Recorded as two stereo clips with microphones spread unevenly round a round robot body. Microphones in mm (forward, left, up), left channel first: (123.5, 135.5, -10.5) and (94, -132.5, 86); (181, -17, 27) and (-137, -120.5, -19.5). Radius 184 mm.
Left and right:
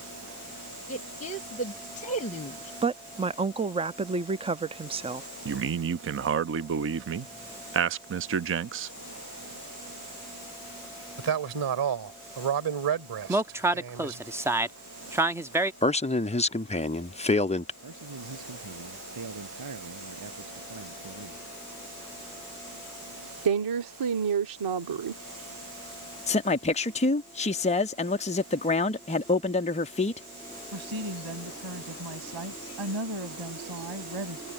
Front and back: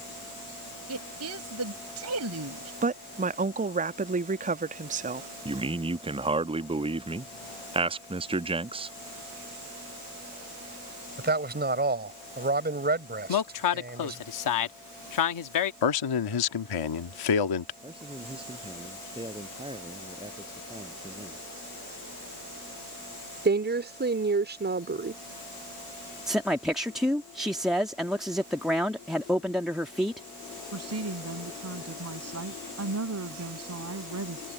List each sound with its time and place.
0.9 s a woman speaking: 145° left
2.8 s a woman speaking: 175° left
5.5 s a man speaking: 130° right
11.2 s a man speaking: 100° right
13.3 s a man speaking: straight ahead
15.8 s a man speaking: 35° left
17.8 s a man speaking: 85° right
23.4 s a woman speaking: 105° right
26.3 s a man speaking: 115° left
30.7 s a woman speaking: 120° right